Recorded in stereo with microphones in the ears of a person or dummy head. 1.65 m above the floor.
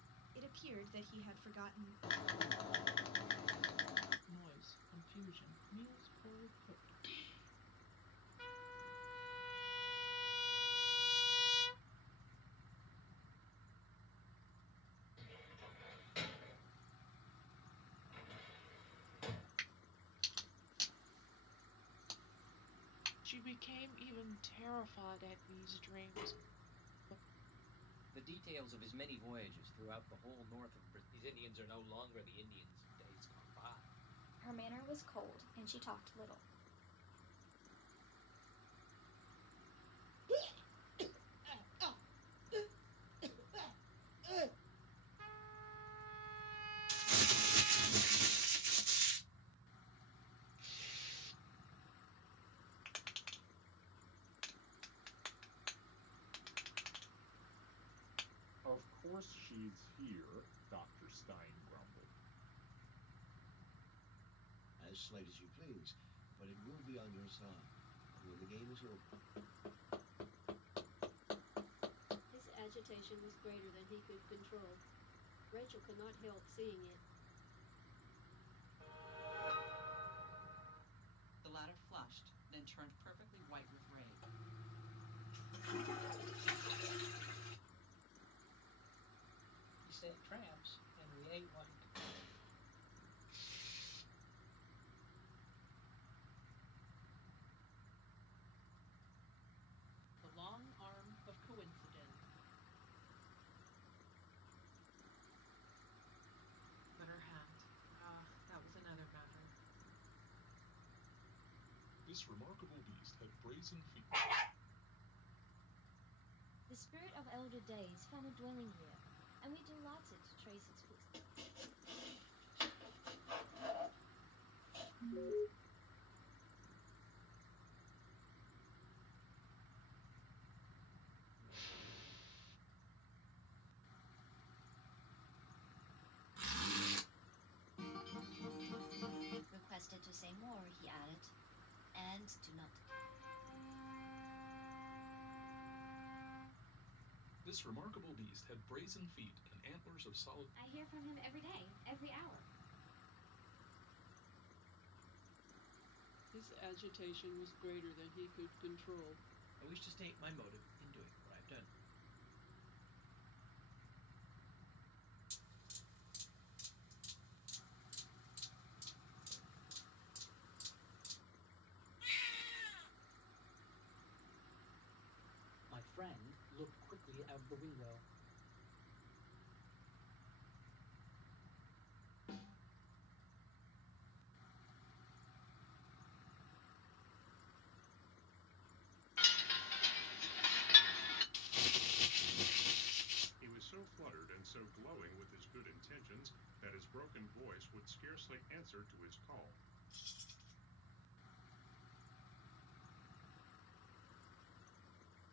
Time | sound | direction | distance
0.3 | a woman speaking | 75° right (ahead or behind) | 0.6 m
2.0 | typing on a keyboard | 25° left (ahead or behind) | 0.5 m
4.3 | a woman speaking | 45° left (ahead or behind) | 1.0 m
7.0 | whispering | 25° left (ahead or behind) | 0.5 m
8.4 | a trumpet | centre (ahead or behind) | 0.5 m
15.2 | a cupboard door | centre (ahead or behind) | 1.0 m
19.6 | a crack | 20° right (ahead or behind) | 0.7 m
23.2 | a woman speaking | 50° left (ahead or behind) | 0.5 m
26.1 | tapping | 40° left (ahead or behind) | 0.6 m
28.1 | a man speaking | 15° right (ahead or behind) | 0.7 m
31.1 | a man speaking | 15° left (ahead or behind) | 1.1 m
34.4 | a woman speaking | 15° left (ahead or behind) | 0.8 m
40.3 | a shout | 40° right (ahead or behind) | 0.6 m
45.2 | a trumpet | 75° right (ahead or behind) | 0.8 m
46.9 | crumpling | 65° right (ahead or behind) | 0.7 m
50.6 | tearing paper | 30° right (ahead or behind) | 0.6 m
52.9 | tapping | centre (ahead or behind) | 0.6 m
58.6 | a man speaking | 65° right (ahead or behind) | 0.5 m
64.8 | a man speaking | centre (ahead or behind) | 1.6 m
69.1 | hammering | 15° left (ahead or behind) | 1.0 m
72.3 | a woman speaking | 40° left (ahead or behind) | 0.6 m
78.8 | a whoosh | 25° right (ahead or behind) | 1.5 m
81.4 | a woman speaking | 75° right (ahead or behind) | 0.9 m
84.2 | a toilet flushing | 25° left (ahead or behind) | 1.5 m
89.8 | a man speaking | 20° left (ahead or behind) | 1.4 m
92.0 | a gunshot | centre (ahead or behind) | 1.0 m
93.3 | tearing paper | 15° right (ahead or behind) | 1.5 m
100.2 | a woman speaking | centre (ahead or behind) | 1.0 m
107.0 | a woman speaking | 70° right (ahead or behind) | 0.8 m
112.0 | a man speaking | 30° left (ahead or behind) | 0.9 m
114.1 | a dog barking | 15° right (ahead or behind) | 2 m
116.7 | a woman speaking | 20° right (ahead or behind) | 0.6 m
121.1 | chopping | 15° right (ahead or behind) | 1.3 m
125.0 | an alarm | 5° left (ahead or behind) | 0.8 m
131.3 | a whoosh | 25° right (ahead or behind) | 1.2 m
136.4 | a zipper | 45° right (ahead or behind) | 0.9 m
137.8 | a guitar | 5° left (ahead or behind) | 1.2 m
139.5 | a woman speaking | 10° right (ahead or behind) | 1.7 m
142.9 | a flute | 5° right (ahead or behind) | 2 m
147.4 | a man speaking | 10° left (ahead or behind) | 1.1 m
150.6 | a woman speaking | 50° right (ahead or behind) | 1.1 m
156.3 | a woman speaking | 40° left (ahead or behind) | 0.5 m
159.6 | a man speaking | 55° right (ahead or behind) | 1.1 m
165.3 | dripping | 25° right (ahead or behind) | 1.4 m
172.0 | a baby crying | 25° left (ahead or behind) | 0.6 m
175.7 | a man speaking | 10° right (ahead or behind) | 1.4 m
182.3 | a snare drum | 25° left (ahead or behind) | 1.7 m
189.2 | a chime | 15° left (ahead or behind) | 0.8 m
191.3 | crumpling | 40° left (ahead or behind) | 0.6 m
193.4 | a man speaking | 65° right (ahead or behind) | 0.7 m
199.9 | keys jangling | 20° left (ahead or behind) | 1.8 m